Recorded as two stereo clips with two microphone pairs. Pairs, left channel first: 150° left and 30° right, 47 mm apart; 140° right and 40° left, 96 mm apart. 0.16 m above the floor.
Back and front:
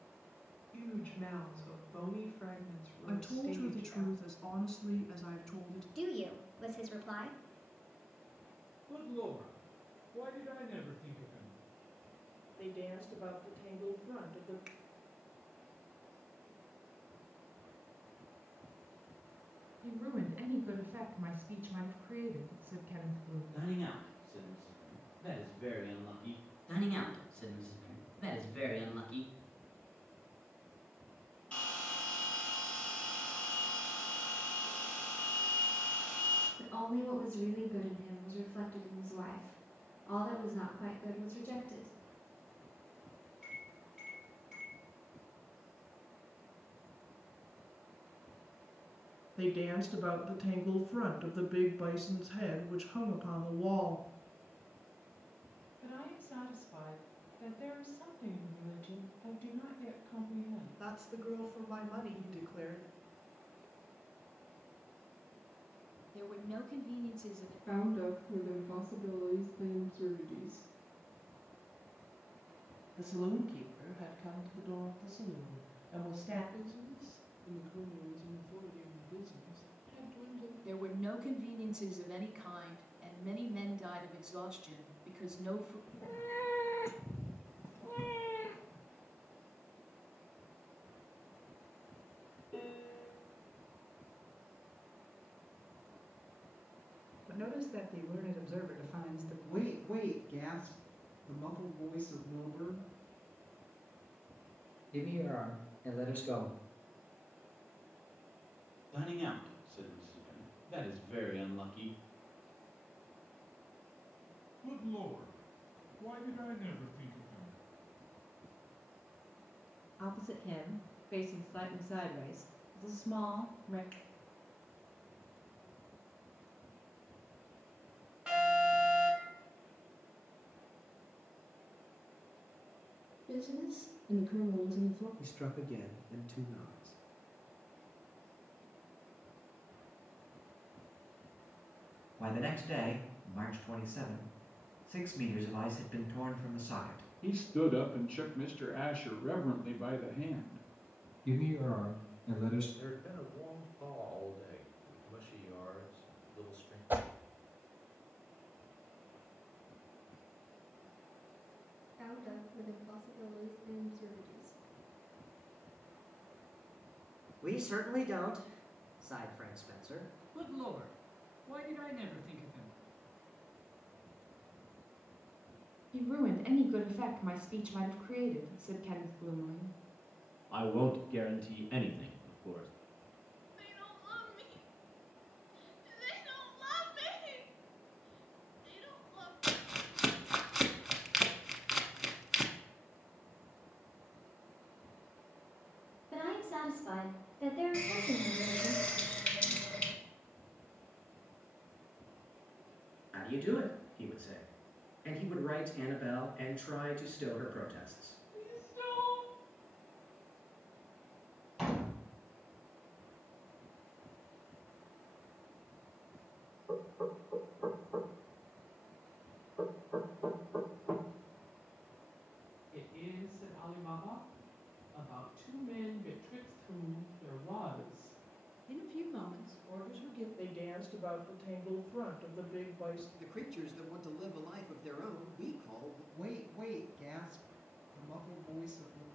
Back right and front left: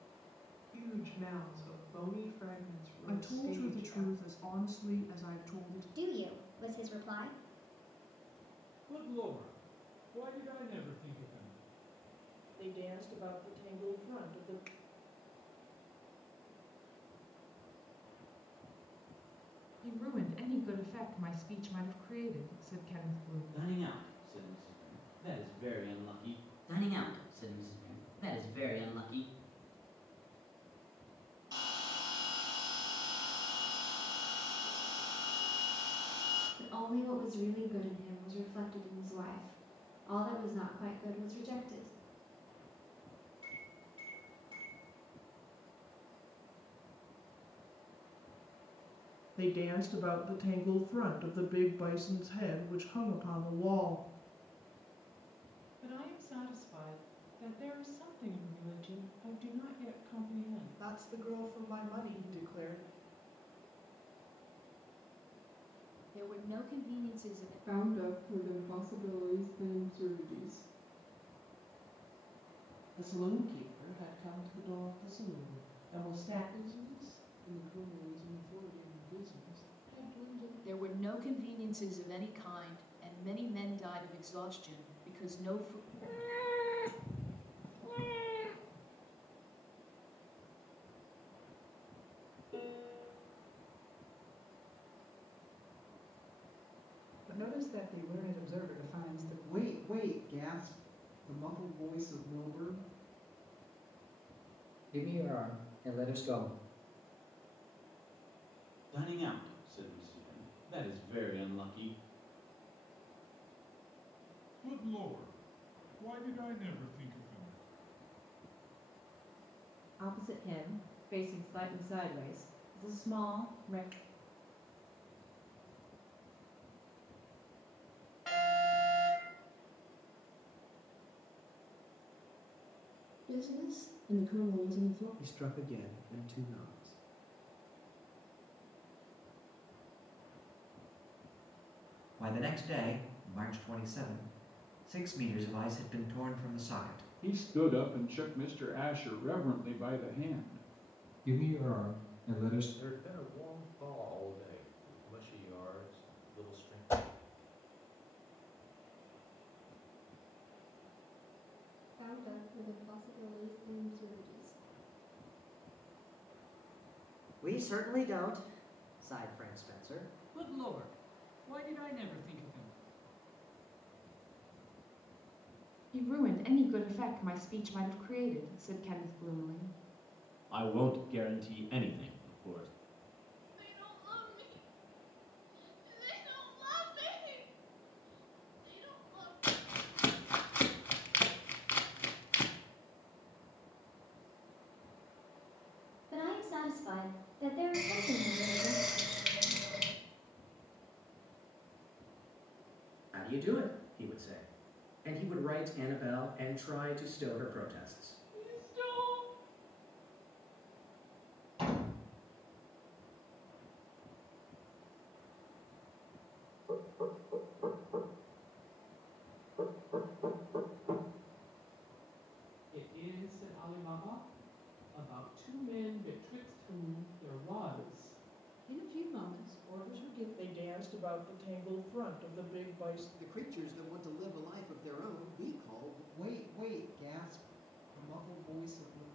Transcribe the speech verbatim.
Huge mounds of bony fragments rose I told her the truth out. As honestly as I've told it. Do you? Was his reply. But Laura, why did I never think of him? They danced about the tangled front of the... You ruined any good effect my speech might have created, said Kenneth Bloom. Dining out, said Missus Pym. That is very unlucky. Dining out, said Missus Pym. That is very unlucky. But only what was really good in him was reflected in his wife. All that was not quite good was rejected. They danced about the tangled front of the big bison's head which hung upon the wall. But I am satisfied that there is something in religion I do not yet comprehend. That's the girl for my money, he declared. There were no conveniences of it. Bound up with impossibilities and absurdities. The saloon keeper had come to the door of the saloon, and was standing in the girls and authority of the business had dwindled. There were no conveniences of any kind, and many men died of exhaustion because no food. But notice that the learned observer defines the... Wait, wait, gasped the muffled voice of Milburn. Give me your arm, and let us go. Dining out, said Missus Pym. That is very unlucky. Good Lord, why did I never think of him? Opposite him, facing slightly sideways, is a small, wreck. Business, and the colonel was in the floor. He struck again, and two knocks. By the next day, March twenty-seventh, six meters of ice had been torn from the socket. He stood up and shook Mister Asher reverently by the hand. Give me your arm, and let us... There had been a warm thaw all day, with mushy yards, little streams. Bound up with impossibilities and absurdities. We certainly don't, sighed Frank Spencer. Good Lord, why did I never think of him? You ruined any good effect my speech might have created, said Kenneth gloomily. I won't guarantee anything, of course. They don't love me. They don't love me. They don't love me. But I am satisfied that there is something in religion. How do you do it? He would say. And he would write Annabelle and try to still her protests. Please don't. It is, said Ali Baba, about two men betwixt whom there was. In a few moments, orders were given. They danced about the tangled front of the big bison. The creatures that want to live a life of their own we call... Wait, wait, gasped the muffled voice of the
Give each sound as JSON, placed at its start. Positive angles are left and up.
{"t": 0.7, "sound": "a woman speaking", "azimuth_deg": 180, "distance_m": 1.6}
{"t": 3.1, "sound": "a woman speaking", "azimuth_deg": -140, "distance_m": 1.7}
{"t": 6.0, "sound": "a woman speaking", "azimuth_deg": 65, "distance_m": 1.5}
{"t": 8.9, "sound": "a man speaking", "azimuth_deg": 75, "distance_m": 2.0}
{"t": 12.6, "sound": "a woman speaking", "azimuth_deg": 90, "distance_m": 3.0}
{"t": 14.7, "sound": "a finger snap", "azimuth_deg": -85, "distance_m": 0.9}
{"t": 19.8, "sound": "a woman speaking", "azimuth_deg": -55, "distance_m": 1.4}
{"t": 23.5, "sound": "a man speaking", "azimuth_deg": 80, "distance_m": 3.0}
{"t": 26.7, "sound": "a man speaking", "azimuth_deg": -170, "distance_m": 1.8}
{"t": 31.5, "sound": "a bell", "azimuth_deg": 85, "distance_m": 1.8}
{"t": 36.6, "sound": "a woman speaking", "azimuth_deg": 120, "distance_m": 2.0}
{"t": 43.4, "sound": "a microwave", "azimuth_deg": 70, "distance_m": 2.5}
{"t": 49.4, "sound": "a woman speaking", "azimuth_deg": -125, "distance_m": 1.4}
{"t": 55.8, "sound": "a woman speaking", "azimuth_deg": 105, "distance_m": 2.5}
{"t": 60.8, "sound": "a woman speaking", "azimuth_deg": 50, "distance_m": 1.8}
{"t": 66.1, "sound": "a woman speaking", "azimuth_deg": 85, "distance_m": 1.4}
{"t": 67.7, "sound": "a woman speaking", "azimuth_deg": 95, "distance_m": 1.9}
{"t": 73.0, "sound": "a woman speaking", "azimuth_deg": 60, "distance_m": 2.5}
{"t": 76.5, "sound": "a woman speaking", "azimuth_deg": 65, "distance_m": 1.8}
{"t": 80.7, "sound": "a woman speaking", "azimuth_deg": -60, "distance_m": 1.0}
{"t": 85.9, "sound": "a cat meowing", "azimuth_deg": 150, "distance_m": 0.6}
{"t": 92.5, "sound": "a piano", "azimuth_deg": 85, "distance_m": 3.0}
{"t": 97.3, "sound": "a man speaking", "azimuth_deg": 30, "distance_m": 1.4}
{"t": 99.5, "sound": "a woman speaking", "azimuth_deg": 100, "distance_m": 1.8}
{"t": 104.9, "sound": "a man speaking", "azimuth_deg": 100, "distance_m": 2.5}
{"t": 108.9, "sound": "a man speaking", "azimuth_deg": 75, "distance_m": 3.0}
{"t": 114.6, "sound": "a man speaking", "azimuth_deg": 120, "distance_m": 2.0}
{"t": 120.0, "sound": "a woman speaking", "azimuth_deg": 95, "distance_m": 1.5}
{"t": 123.9, "sound": "a finger snap", "azimuth_deg": 100, "distance_m": 2.0}
{"t": 128.3, "sound": "an alarm", "azimuth_deg": -45, "distance_m": 2.0}
{"t": 133.3, "sound": "a woman speaking", "azimuth_deg": 60, "distance_m": 3.5}
{"t": 135.2, "sound": "a man speaking", "azimuth_deg": 105, "distance_m": 1.3}
{"t": 142.2, "sound": "a man speaking", "azimuth_deg": 125, "distance_m": 2.5}
{"t": 147.2, "sound": "a man speaking", "azimuth_deg": 95, "distance_m": 1.9}
{"t": 151.2, "sound": "a man speaking", "azimuth_deg": 95, "distance_m": 1.4}
{"t": 152.8, "sound": "a man speaking", "azimuth_deg": 170, "distance_m": 1.7}
{"t": 156.9, "sound": "a whoosh", "azimuth_deg": -75, "distance_m": 0.8}
{"t": 162.0, "sound": "a woman speaking", "azimuth_deg": 50, "distance_m": 2.5}
{"t": 167.4, "sound": "a man speaking", "azimuth_deg": 5, "distance_m": 1.3}
{"t": 170.3, "sound": "a man speaking", "azimuth_deg": -55, "distance_m": 1.1}
{"t": 175.9, "sound": "a woman speaking", "azimuth_deg": -45, "distance_m": 1.4}
{"t": 180.5, "sound": "a man speaking", "azimuth_deg": 125, "distance_m": 1.3}
{"t": 183.6, "sound": "crying", "azimuth_deg": 70, "distance_m": 0.7}
{"t": 189.4, "sound": "crumpling", "azimuth_deg": -110, "distance_m": 0.6}
{"t": 196.1, "sound": "a woman speaking", "azimuth_deg": 90, "distance_m": 3.0}
{"t": 197.7, "sound": "a running tap", "azimuth_deg": 125, "distance_m": 0.8}
{"t": 203.1, "sound": "a man speaking", "azimuth_deg": 95, "distance_m": 2.5}
{"t": 208.3, "sound": "crying", "azimuth_deg": 115, "distance_m": 1.3}
{"t": 211.6, "sound": "a door slam", "azimuth_deg": 65, "distance_m": 3.0}
{"t": 216.7, "sound": "knocking", "azimuth_deg": 85, "distance_m": 3.5}
{"t": 222.7, "sound": "a woman speaking", "azimuth_deg": 80, "distance_m": 3.0}
{"t": 228.7, "sound": "a woman speaking", "azimuth_deg": 65, "distance_m": 2.5}
{"t": 230.4, "sound": "a woman speaking", "azimuth_deg": 85, "distance_m": 2.5}
{"t": 233.2, "sound": "a man speaking", "azimuth_deg": 45, "distance_m": 1.3}
{"t": 236.1, "sound": "a woman speaking", "azimuth_deg": 55, "distance_m": 2.0}